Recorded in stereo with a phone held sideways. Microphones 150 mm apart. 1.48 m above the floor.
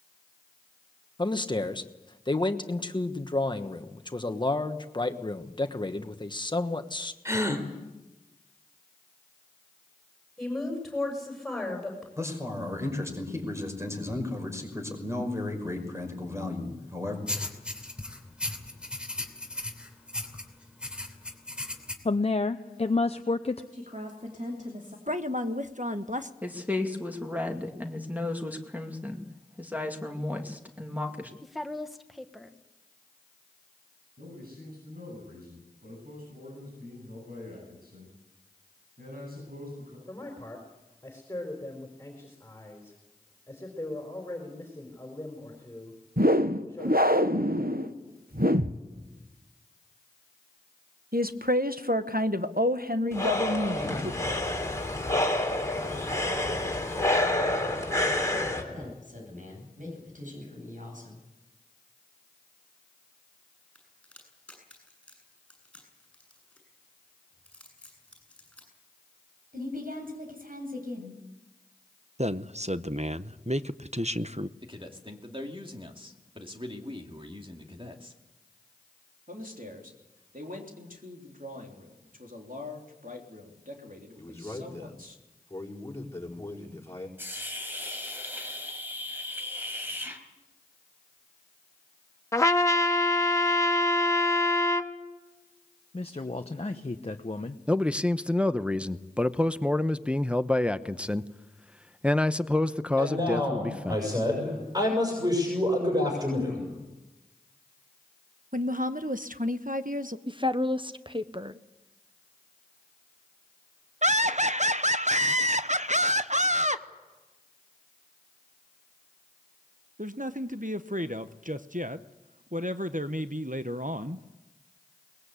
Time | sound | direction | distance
1.2 | a man speaking | 30° left (ahead or behind) | 1.3 m
7.2 | a gasp | 20° right (ahead or behind) | 2.5 m
10.4 | a woman speaking | centre (ahead or behind) | 7.5 m
12.2 | a man speaking | 20° right (ahead or behind) | 5.5 m
17.3 | writing | 5° right (ahead or behind) | 3 m
22.1 | a woman speaking | 45° left (ahead or behind) | 0.7 m
23.7 | a woman speaking | 55° right (ahead or behind) | 3 m
25.1 | a woman speaking | 55° right (ahead or behind) | 1.2 m
26.4 | a woman speaking | 10° right (ahead or behind) | 2 m
31.4 | a woman speaking | centre (ahead or behind) | 1.5 m
34.2 | a man speaking | 85° right | 9 m
40.1 | a man speaking | 15° left (ahead or behind) | 4 m
46.2 | a whoosh | 80° right | 0.8 m
51.1 | a woman speaking | 80° right | 1.1 m
53.1 | breathing | 20° left (ahead or behind) | 3 m
58.7 | a man speaking | 60° right (ahead or behind) | 9.5 m
63.8 | a crack | 5° left (ahead or behind) | 8.5 m
69.5 | a woman speaking | 75° right (ahead or behind) | 7 m
72.2 | a man speaking | 45° right (ahead or behind) | 0.7 m
74.6 | a man speaking | 35° right (ahead or behind) | 2.5 m
79.3 | a man speaking | 65° right (ahead or behind) | 3.5 m
84.2 | a man speaking | 20° left (ahead or behind) | 5 m
87.2 | a hiss | 15° right (ahead or behind) | 3.5 m
92.3 | a trumpet | 20° left (ahead or behind) | 0.9 m
95.9 | a man speaking | 40° left (ahead or behind) | 1.0 m
97.7 | a man speaking | 10° right (ahead or behind) | 0.7 m
103.0 | a man speaking | 30° right (ahead or behind) | 6.5 m
108.5 | a woman speaking | 65° right (ahead or behind) | 1.0 m
110.3 | a woman speaking | 35° right (ahead or behind) | 0.9 m
114.0 | laughter | 50° right (ahead or behind) | 0.8 m
120.0 | a man speaking | 60° right (ahead or behind) | 0.7 m